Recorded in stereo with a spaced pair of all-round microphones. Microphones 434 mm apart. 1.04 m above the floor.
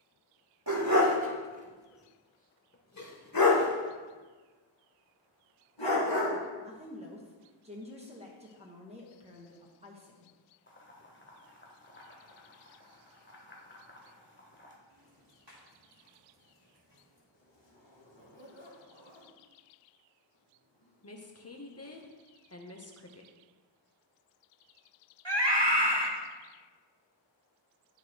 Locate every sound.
0.7 s a dog barking: 40° right (ahead or behind), 1.3 m; by 6.3 s 75° left (ahead or behind), 3 m
6.6 s a woman speaking: 15° right (ahead or behind), 1.1 m
10.7 s boiling: 25° left (ahead or behind), 1.3 m
14.9 s ticking: 65° right (ahead or behind), 2.5 m
17.3 s a zipper: 65° left (ahead or behind), 1.4 m
21.0 s a woman speaking: 30° left (ahead or behind), 0.8 m
25.2 s a scream: 60° right (ahead or behind), 1.2 m